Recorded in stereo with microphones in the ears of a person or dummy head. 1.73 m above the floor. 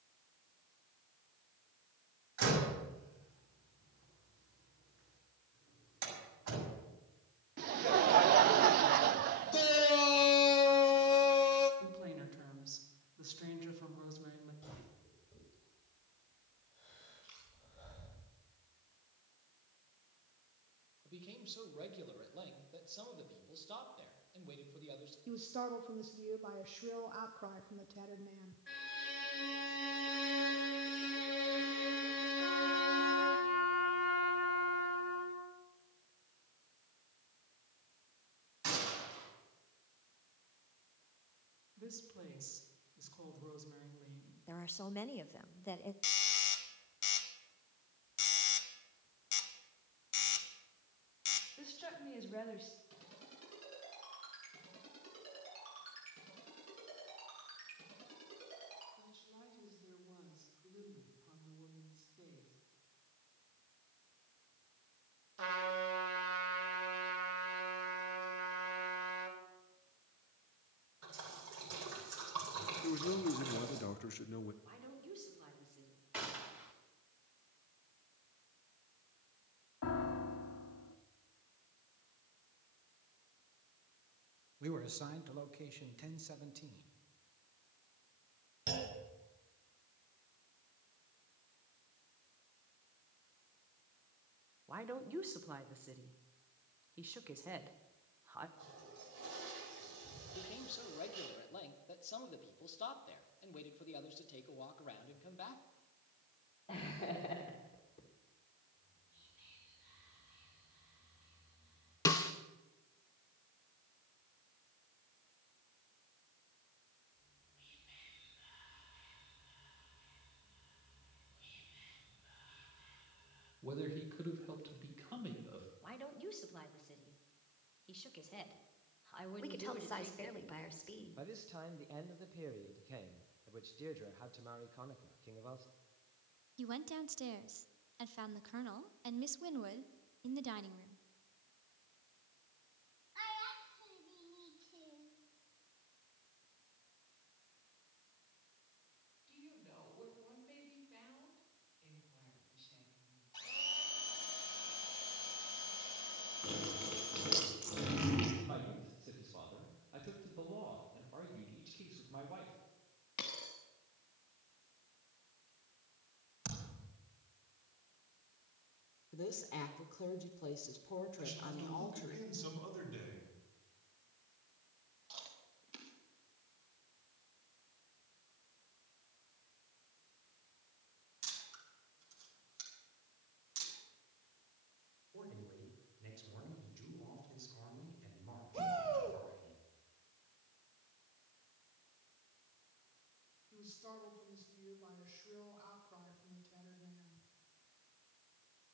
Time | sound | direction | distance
2.4 | a door slam | 80° right | 6 m
7.6 | laughter | 45° right (ahead or behind) | 0.5 m
9.5 | a shout | 25° left (ahead or behind) | 1.3 m
11.8 | a woman speaking | 65° right (ahead or behind) | 3.5 m
14.6 | breathing | 10° left (ahead or behind) | 10 m
17.2 | a dropped coin | 15° right (ahead or behind) | 7 m
21.1 | a man speaking | 25° right (ahead or behind) | 2.5 m
25.3 | a man speaking | 35° right (ahead or behind) | 1.0 m
28.7 | a violin | 5° right (ahead or behind) | 10 m
32.4 | a trumpet | 10° right (ahead or behind) | 10 m
38.6 | a gunshot | 80° right | 6.5 m
41.8 | a woman speaking | 70° right (ahead or behind) | 3 m
44.5 | a woman speaking | 15° left (ahead or behind) | 0.6 m
46.0 | a doorbell | 60° left (ahead or behind) | 1.1 m
51.6 | a woman speaking | 5° left (ahead or behind) | 2 m
52.9 | a ringtone | 35° right (ahead or behind) | 10 m
59.0 | a woman speaking | 25° right (ahead or behind) | 3.5 m
65.4 | a trumpet | 75° right (ahead or behind) | 3 m
71.0 | a splash | 85° right | 8 m
72.8 | a man speaking | 50° left (ahead or behind) | 0.8 m
74.6 | a woman speaking | 40° right (ahead or behind) | 4 m
76.1 | a gunshot | 5° right (ahead or behind) | 1.9 m
79.8 | a piano | 75° left (ahead or behind) | 0.8 m
84.6 | a man speaking | 50° right (ahead or behind) | 1.3 m
88.7 | a clunk | 50° right (ahead or behind) | 5 m
94.7 | a woman speaking | 10° right (ahead or behind) | 1.0 m
98.6 | a toilet flushing | 65° right (ahead or behind) | 4.5 m
100.3 | a man speaking | 40° left (ahead or behind) | 1.4 m
106.7 | laughter | 30° left (ahead or behind) | 1.9 m
108.7 | whispering | 10° right (ahead or behind) | 9 m
112.0 | a snare drum | 20° left (ahead or behind) | 0.7 m
117.1 | whispering | centre (ahead or behind) | 9 m
123.6 | a man speaking | 15° right (ahead or behind) | 2 m
125.8 | a woman speaking | 5° left (ahead or behind) | 1.8 m
129.4 | a woman speaking | 10° left (ahead or behind) | 1.6 m
131.2 | a man speaking | 15° right (ahead or behind) | 1.0 m
136.6 | a woman speaking | 70° right (ahead or behind) | 0.7 m
143.2 | a child speaking | 25° right (ahead or behind) | 2.5 m
149.3 | a woman speaking | 5° right (ahead or behind) | 8.5 m
153.3 | a blender | 20° left (ahead or behind) | 1.7 m
156.4 | dripping | 5° right (ahead or behind) | 5 m
158.4 | a man speaking | 40° right (ahead or behind) | 2.5 m
163.2 | a dropped coin | 20° left (ahead or behind) | 1.2 m
166.4 | a thud | 55° right (ahead or behind) | 3.5 m
169.1 | a woman speaking | 45° left (ahead or behind) | 1.0 m
171.2 | a man speaking | 75° right (ahead or behind) | 4.5 m
175.1 | chewing | 30° right (ahead or behind) | 2.5 m
181.2 | a camera shutter | 80° right | 7.5 m
185.1 | a man speaking | 80° right | 6 m
188.5 | a shout | 25° right (ahead or behind) | 1.6 m
193.5 | a man speaking | 10° right (ahead or behind) | 5 m